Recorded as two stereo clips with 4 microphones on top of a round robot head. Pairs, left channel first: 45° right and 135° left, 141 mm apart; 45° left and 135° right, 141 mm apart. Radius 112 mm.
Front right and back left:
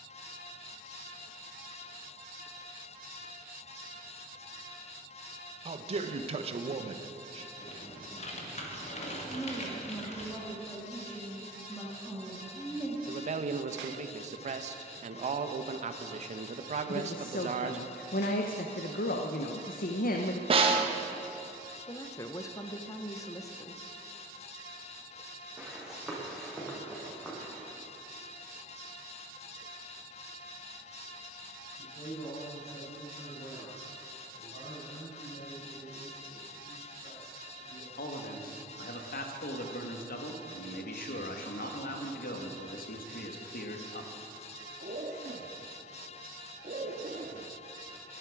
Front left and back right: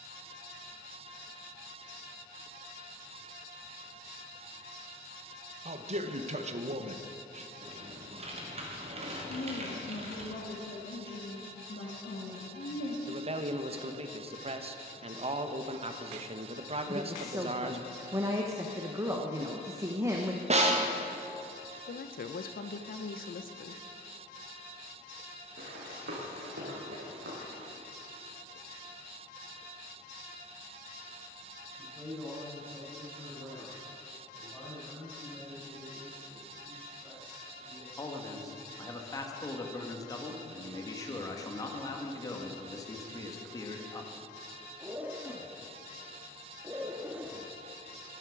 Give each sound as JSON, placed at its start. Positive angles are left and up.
{"t": 5.7, "sound": "a man speaking", "azimuth_deg": -175, "distance_m": 1.0}
{"t": 7.6, "sound": "typing on a keyboard", "azimuth_deg": -85, "distance_m": 2.0}
{"t": 9.3, "sound": "a woman speaking", "azimuth_deg": 35, "distance_m": 2.0}
{"t": 13.1, "sound": "a man speaking", "azimuth_deg": 175, "distance_m": 1.0}
{"t": 16.9, "sound": "a woman speaking", "azimuth_deg": -65, "distance_m": 0.9}
{"t": 20.5, "sound": "a snare drum", "azimuth_deg": -175, "distance_m": 1.7}
{"t": 21.9, "sound": "a woman speaking", "azimuth_deg": 25, "distance_m": 0.8}
{"t": 25.6, "sound": "running footsteps", "azimuth_deg": -145, "distance_m": 5.5}
{"t": 31.8, "sound": "a man speaking", "azimuth_deg": -40, "distance_m": 6.5}
{"t": 38.0, "sound": "a man speaking", "azimuth_deg": -25, "distance_m": 1.5}
{"t": 44.8, "sound": "a zipper", "azimuth_deg": 150, "distance_m": 0.7}